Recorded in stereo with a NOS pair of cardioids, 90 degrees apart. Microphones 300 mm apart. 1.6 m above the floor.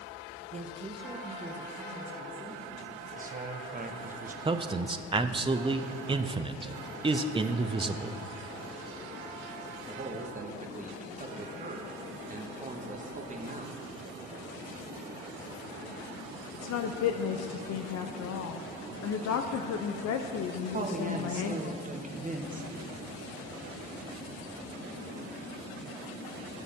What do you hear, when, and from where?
0.5 s a woman speaking: 25° right, 0.7 m; by 3.0 s 5° right, 2.5 m
3.1 s a man speaking: 30° right, 1.2 m
4.5 s a man speaking: 15° right, 0.7 m
9.8 s a man speaking: 25° right, 1.5 m
16.5 s a woman speaking: 65° left, 0.7 m
20.7 s a woman speaking: 25° right, 1.2 m